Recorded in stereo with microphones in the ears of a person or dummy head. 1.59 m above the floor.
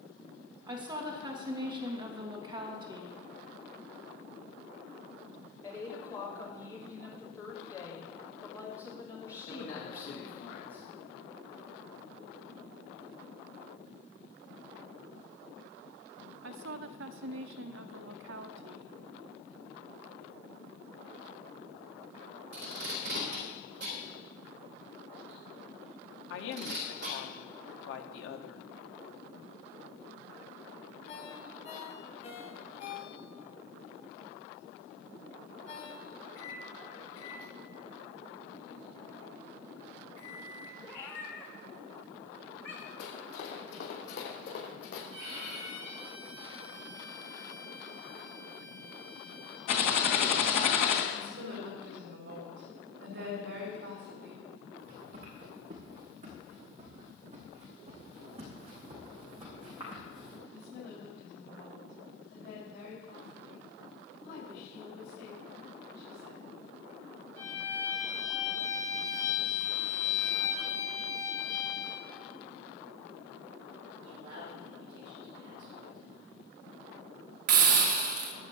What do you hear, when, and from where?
0.7 s a woman speaking: 30° right (ahead or behind), 1.8 m
5.6 s a woman speaking: 20° left (ahead or behind), 3 m
9.5 s a man speaking: 45° left (ahead or behind), 2 m
16.4 s a woman speaking: 75° right (ahead or behind), 0.7 m
22.5 s tape being pulled: 65° right (ahead or behind), 4 m
26.3 s a woman speaking: 80° left, 1.3 m
31.1 s a ringtone: 35° left (ahead or behind), 2.5 m
36.4 s a microwave: 75° left (ahead or behind), 3 m
40.8 s a cat meowing: 5° left (ahead or behind), 1.2 m
43.0 s running footsteps: 55° left (ahead or behind), 5.5 m; by 45.0 s 75° left (ahead or behind), 6 m
45.1 s a violin: 75° right (ahead or behind), 4.5 m
49.7 s typing on a keyboard: 40° left (ahead or behind), 2.5 m
51.1 s a woman speaking: 70° right (ahead or behind), 4 m
54.8 s footsteps: 45° right (ahead or behind), 5.5 m; by 60.4 s 20° right (ahead or behind), 3.5 m
60.5 s a woman speaking: 85° left, 6 m
67.4 s a violin: 5° left (ahead or behind), 4 m
74.0 s a man speaking: 30° right (ahead or behind), 3.5 m
77.5 s a hiss: 65° right (ahead or behind), 1.4 m